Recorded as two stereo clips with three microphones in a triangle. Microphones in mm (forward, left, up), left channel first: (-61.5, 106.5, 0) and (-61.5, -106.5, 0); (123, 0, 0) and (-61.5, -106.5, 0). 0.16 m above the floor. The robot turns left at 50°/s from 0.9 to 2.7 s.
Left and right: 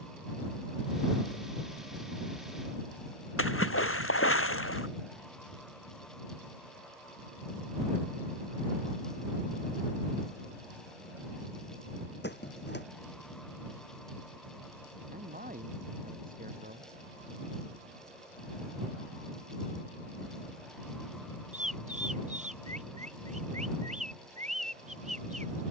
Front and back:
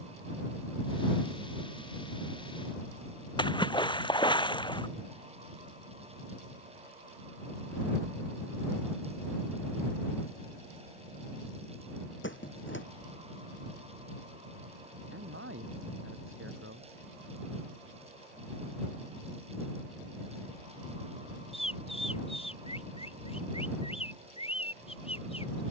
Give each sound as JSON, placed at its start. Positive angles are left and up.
{"t": 3.4, "sound": "a splash", "azimuth_deg": 100}
{"t": 12.2, "sound": "a squeak", "azimuth_deg": 55}
{"t": 15.1, "sound": "a man speaking", "azimuth_deg": -135}
{"t": 21.5, "sound": "a bird", "azimuth_deg": -35}